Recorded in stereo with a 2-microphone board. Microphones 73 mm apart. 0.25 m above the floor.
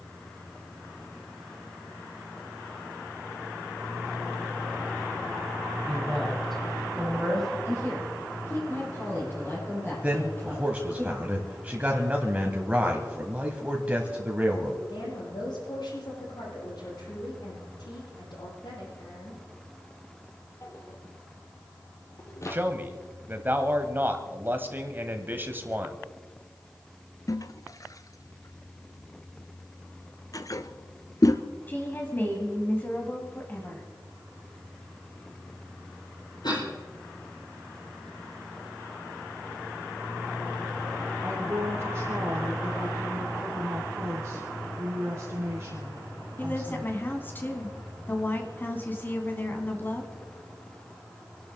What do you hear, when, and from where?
5.9 s a woman speaking: 5° left (ahead or behind), 8 m
7.7 s a woman speaking: 35° left (ahead or behind), 8.5 m
10.0 s a man speaking: 20° right (ahead or behind), 1.7 m
14.9 s a woman speaking: 80° left, 9.5 m
20.6 s a drawer: 40° left (ahead or behind), 2.5 m
22.5 s a man speaking: 25° right (ahead or behind), 1.6 m
27.3 s a toilet flushing: 50° left (ahead or behind), 0.9 m
31.7 s a woman speaking: 25° left (ahead or behind), 1.8 m
36.4 s a cough: 75° left (ahead or behind), 7.5 m
41.2 s a woman speaking: 35° right (ahead or behind), 4 m
46.4 s a woman speaking: 30° left (ahead or behind), 2.5 m